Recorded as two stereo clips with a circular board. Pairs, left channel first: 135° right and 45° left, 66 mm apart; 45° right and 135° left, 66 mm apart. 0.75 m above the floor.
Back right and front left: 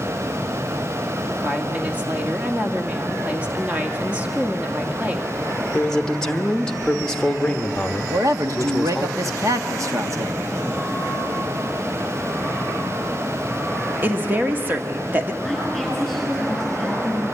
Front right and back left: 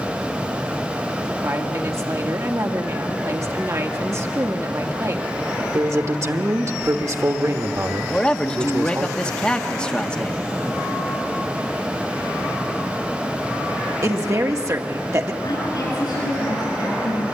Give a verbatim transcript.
Five minutes later, another man placed a knife and spoon at my plate. There was a determined, purposeful ring about it. Wherever did you rake up this cat, Miss Trotsdale? It is very certain that the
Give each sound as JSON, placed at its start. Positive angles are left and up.
{"t": 1.4, "sound": "a woman speaking", "azimuth_deg": 105, "distance_m": 1.8}
{"t": 5.7, "sound": "a man speaking", "azimuth_deg": 150, "distance_m": 1.2}
{"t": 8.1, "sound": "a man speaking", "azimuth_deg": 25, "distance_m": 1.0}
{"t": 14.0, "sound": "a woman speaking", "azimuth_deg": 105, "distance_m": 1.2}
{"t": 15.4, "sound": "a woman speaking", "azimuth_deg": -35, "distance_m": 10.0}